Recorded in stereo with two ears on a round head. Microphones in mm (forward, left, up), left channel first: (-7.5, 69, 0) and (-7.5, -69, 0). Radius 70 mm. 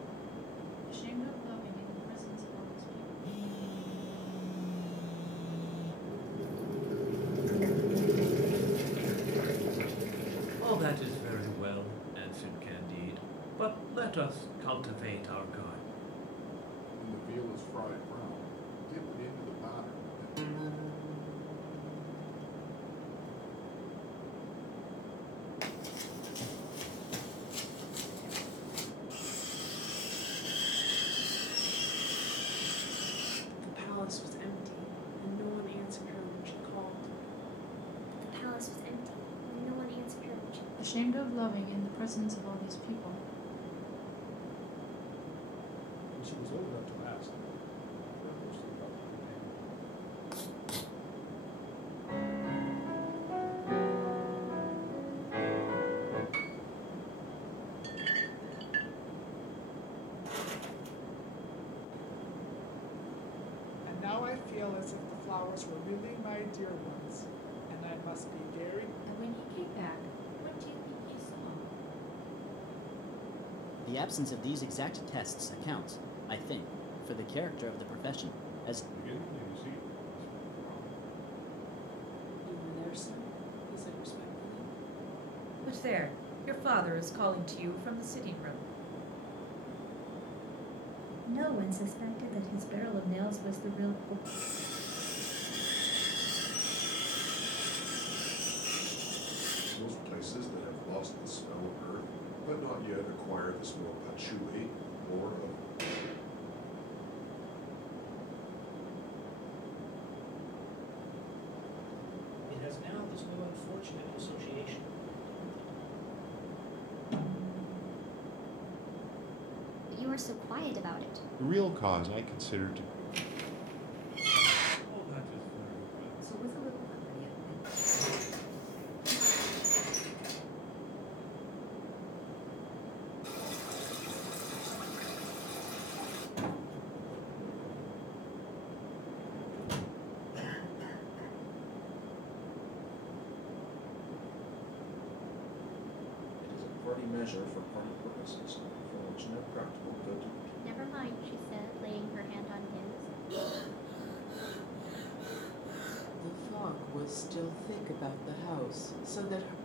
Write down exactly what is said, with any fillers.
Ashamed of loving in the presence of all his people. All that is very well, answered Candide, but let us cultivate our garden. When the veal is fried brown, dip it into the batter. The palace was empty, and no one answered her when she called. The palace was empty, and no one answered her when she called. Ashamed of loving in the presence of all these people. And she was old enough to ask. And now I feel as if the flowers were really my dear ones, and I must be very... And when he came back, what do you think he saw? The absence of these exact tests accounts, I think, for the character of the profession, as... Beginning, you see, you were there, son? He said respectfully. But there, your father is calling to you from the sitting room. No one suspected that his barrel of nails was the real... Those places that have lost the smell of earth, but not yet acquired the smell of patchouli or of... It has now this new unfortunate association. You are so quiet about it. The real cause I consider to be... Oh, that is very well. So with a little company at midnight. It is a party measure for party purposes, for which no practical good. Never mind, she said, laying her hand on his. The fog was still thick about the house, so that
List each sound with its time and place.
0.9 s a woman speaking: 10° left (ahead or behind), 3 m
3.2 s a phone buzzing: 45° left (ahead or behind), 0.5 m
6.0 s boiling: 50° right (ahead or behind), 1.7 m
10.6 s a man speaking: 80° right, 1.3 m
17.0 s a man speaking: 30° left (ahead or behind), 3.5 m
20.4 s a guitar: 25° right (ahead or behind), 0.9 m
25.6 s running footsteps: 20° left (ahead or behind), 1.6 m; by 28.9 s 40° left (ahead or behind), 2.5 m
29.1 s cutlery clinking: 40° left (ahead or behind), 2.5 m
33.5 s a woman speaking: 70° left (ahead or behind), 1.4 m
38.1 s a woman speaking: 60° right (ahead or behind), 1.4 m
40.8 s a woman speaking: 20° left (ahead or behind), 0.9 m
46.1 s a man speaking: 40° left (ahead or behind), 1.4 m
50.3 s writing: 5° left (ahead or behind), 1.0 m
52.1 s a piano: 15° right (ahead or behind), 1.3 m
56.3 s a piano: 20° right (ahead or behind), 1.7 m
57.8 s a clink: 40° right (ahead or behind), 0.6 m
60.2 s footsteps: 40° right (ahead or behind), 2.0 m
63.9 s a woman speaking: 40° left (ahead or behind), 0.9 m
69.1 s a woman speaking: 75° left (ahead or behind), 1.2 m
73.9 s a man speaking: 25° left (ahead or behind), 0.6 m
78.9 s a man speaking: 45° left (ahead or behind), 3 m
82.5 s a woman speaking: 35° left (ahead or behind), 3 m
85.7 s a woman speaking: 60° right (ahead or behind), 1.0 m
91.3 s a woman speaking: 55° right (ahead or behind), 1.2 m
94.2 s cutlery clinking: 60° left (ahead or behind), 3.5 m
99.8 s a man speaking: 35° left (ahead or behind), 2.5 m
105.8 s a gunshot: 65° right (ahead or behind), 2.5 m
112.5 s a man speaking: 50° right (ahead or behind), 1.9 m
117.1 s a snare drum: 55° left (ahead or behind), 3.5 m
119.9 s a woman speaking: 20° right (ahead or behind), 0.7 m
121.4 s a man speaking: 35° right (ahead or behind), 0.6 m
123.0 s a squeak: 50° right (ahead or behind), 0.7 m
124.9 s a man speaking: 55° right (ahead or behind), 1.6 m
126.2 s a woman speaking: 10° left (ahead or behind), 2 m
127.6 s dishes clattering: 20° left (ahead or behind), 3.5 m
133.2 s dripping: 15° left (ahead or behind), 3 m
136.4 s a sliding door: 40° right (ahead or behind), 1.6 m
140.3 s a cough: 55° left (ahead or behind), 3.5 m
146.4 s a man speaking: 55° left (ahead or behind), 1.0 m
150.6 s a woman speaking: 10° right (ahead or behind), 1.4 m
153.3 s breathing: 40° right (ahead or behind), 1.4 m
156.2 s a woman speaking: 25° left (ahead or behind), 1.0 m